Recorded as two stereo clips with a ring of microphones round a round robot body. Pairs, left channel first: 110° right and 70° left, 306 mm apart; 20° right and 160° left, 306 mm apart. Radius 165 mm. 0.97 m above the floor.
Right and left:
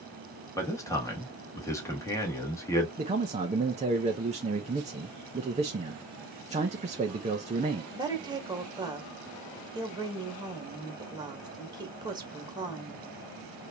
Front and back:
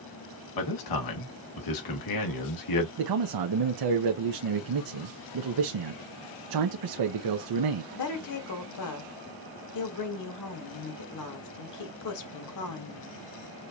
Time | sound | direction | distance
0.6 | a man speaking | 30° right | 1.9 m
3.0 | a man speaking | 140° left | 0.7 m
7.9 | a woman speaking | 10° right | 1.8 m